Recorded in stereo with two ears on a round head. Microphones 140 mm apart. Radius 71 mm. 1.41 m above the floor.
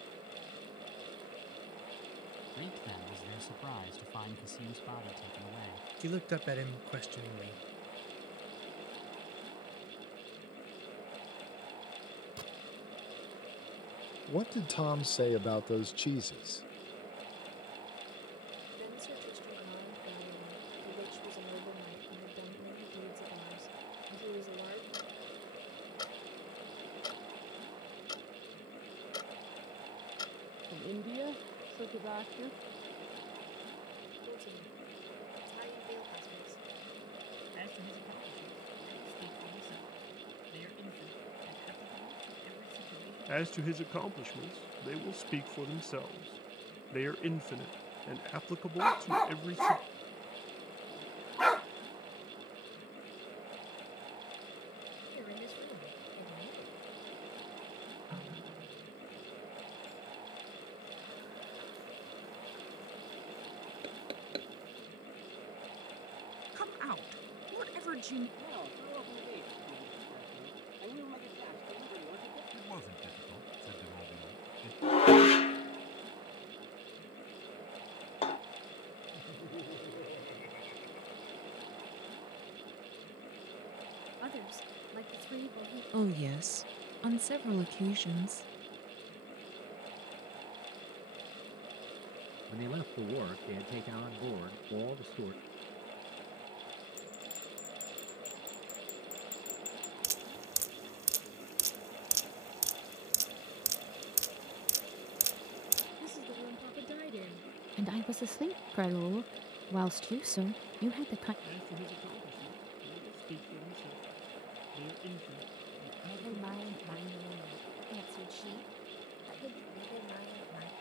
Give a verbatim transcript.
Great, then, was their surprise to find Kasim's father taken away. He looked up at him questioningly. What did Tom say about those cheeses? Then Sir Tristram found the witch was a noble knight and had done many deeds of arms, and he was a large... From India? Such a doctor? Fourteen. Italian veil customers. As to his accomplishments, speak for himself. They are infinite and applicable to every situation. As to his accomplishments, they will speak for themselves. They are infinite and applicable to every situation. Here in this room, come out, whatever Jim. Well, throw open the gate. I will make it fast. It wasn't difficult, said de Morbihan. Others, like the three Bohemians. Oh yes, on several occasions. When they left the wharf, they had taken on board all the stores. And I was asleep, Raoul, whilst you, sir, you had the kind... As for his accomplishments, they will speak for themselves. They are infinite. Never mind, my name, answered she. But never mind, my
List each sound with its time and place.
2.6 s a man speaking: 30° left (ahead or behind)
6.0 s a man speaking: 70° right (ahead or behind)
12.4 s a gunshot: 35° right (ahead or behind)
14.3 s a man speaking: 35° left (ahead or behind)
18.8 s a woman speaking: 75° right (ahead or behind)
24.9 s ticking: 25° left (ahead or behind)
30.7 s a woman speaking: 30° right (ahead or behind)
34.3 s a woman speaking: 55° right (ahead or behind)
37.5 s a man speaking: 50° right (ahead or behind)
43.3 s a man speaking: 5° left (ahead or behind)
48.8 s a dog barking: centre (ahead or behind)
55.1 s a woman speaking: 90° left
58.1 s a running tap: 20° right (ahead or behind)
63.8 s knocking: 35° right (ahead or behind)
66.5 s a woman speaking: 85° right
68.4 s a man speaking: 40° right (ahead or behind)
72.5 s a man speaking: 15° left (ahead or behind)
74.8 s dishes clattering: 40° left (ahead or behind)
79.1 s laughter: 70° left (ahead or behind)
84.2 s a woman speaking: 75° right (ahead or behind)
85.9 s a woman speaking: 75° right (ahead or behind)
92.5 s a man speaking: 75° right (ahead or behind)
97.0 s a bell: 35° left (ahead or behind)
100.0 s dripping: 20° right (ahead or behind)
106.0 s a woman speaking: 40° right (ahead or behind)
107.8 s a woman speaking: 5° right (ahead or behind)
111.4 s a man speaking: 40° right (ahead or behind)
116.0 s a woman speaking: 5° right (ahead or behind)
119.7 s a woman speaking: 70° left (ahead or behind)